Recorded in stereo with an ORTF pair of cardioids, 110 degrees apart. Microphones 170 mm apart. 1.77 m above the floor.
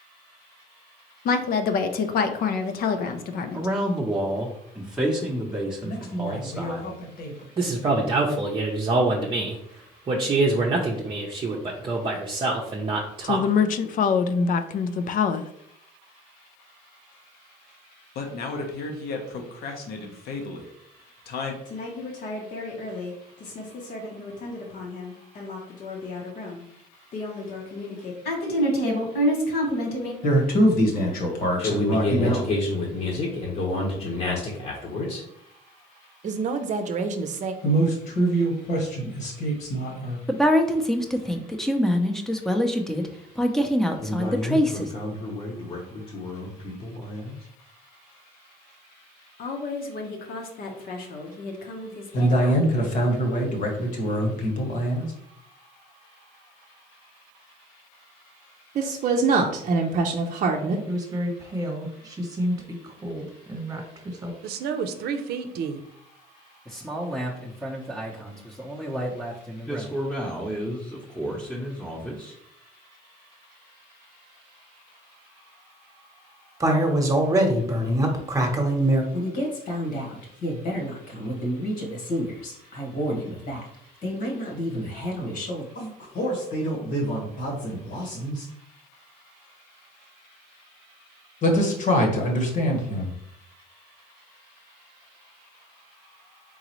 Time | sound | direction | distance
1.2 | a woman speaking | 65° left | 0.7 m
3.5 | a man speaking | 5° right | 0.8 m
5.8 | a man speaking | 60° left | 1.4 m
7.6 | a man speaking | 30° right | 0.7 m
13.2 | a woman speaking | 55° left | 0.5 m
18.1 | a man speaking | 70° left | 1.0 m
21.6 | a woman speaking | 50° left | 1.0 m
28.2 | a woman speaking | 70° left | 2.0 m
30.2 | a man speaking | 65° left | 1.6 m
31.6 | a man speaking | 55° left | 1.2 m
36.2 | a woman speaking | 45° right | 0.7 m
37.6 | a man speaking | 55° left | 1.5 m
40.3 | a woman speaking | 5° left | 0.7 m
44.0 | a man speaking | 35° left | 1.0 m
49.4 | a woman speaking | 60° left | 1.1 m
52.1 | a man speaking | 50° left | 1.4 m
58.8 | a woman speaking | 50° right | 0.6 m
60.9 | a woman speaking | 20° right | 1.3 m
64.4 | a woman speaking | 70° right | 0.6 m
66.7 | a man speaking | 5° left | 0.8 m
69.7 | a man speaking | straight ahead | 0.9 m
76.6 | a man speaking | 20° right | 1.1 m
79.1 | a woman speaking | 65° left | 1.7 m
85.8 | a man speaking | 70° left | 1.7 m
91.4 | a man speaking | 50° left | 1.3 m